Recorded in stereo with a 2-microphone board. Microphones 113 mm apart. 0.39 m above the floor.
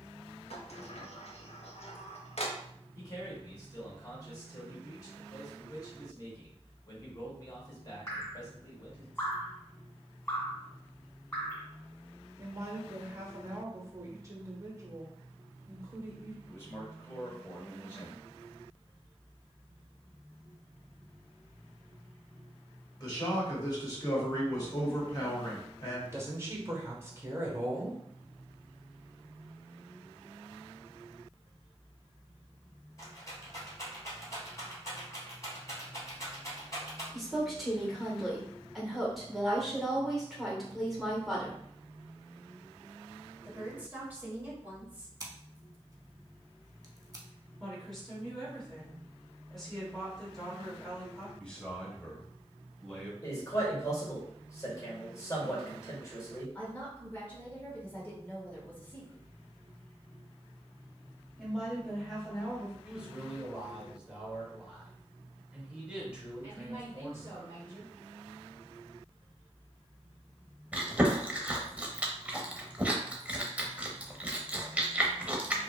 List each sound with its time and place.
0.5 s a sliding door: 65° left (ahead or behind), 0.6 m
3.0 s a man speaking: 35° left (ahead or behind), 1.5 m
8.1 s dripping: 25° left (ahead or behind), 1.8 m
12.4 s a woman speaking: 30° right (ahead or behind), 0.8 m
16.5 s a man speaking: 25° left (ahead or behind), 1.8 m
23.0 s a man speaking: 35° left (ahead or behind), 1.5 m
26.1 s a woman speaking: 25° right (ahead or behind), 0.8 m
33.0 s a rattle: 30° left (ahead or behind), 1.7 m
37.1 s a woman speaking: centre (ahead or behind), 1.1 m
43.4 s a woman speaking: 15° right (ahead or behind), 1.3 m
45.2 s scissors: 35° right (ahead or behind), 0.7 m
47.6 s a woman speaking: 5° left (ahead or behind), 1.4 m
51.4 s a man speaking: 10° left (ahead or behind), 1.2 m
53.2 s a man speaking: 25° left (ahead or behind), 1.4 m
56.5 s a woman speaking: 15° left (ahead or behind), 0.9 m
61.4 s a woman speaking: 5° left (ahead or behind), 1.3 m
62.8 s a man speaking: 10° right (ahead or behind), 1.1 m
66.4 s a woman speaking: 25° right (ahead or behind), 1.6 m
70.7 s chewing: 10° right (ahead or behind), 0.6 m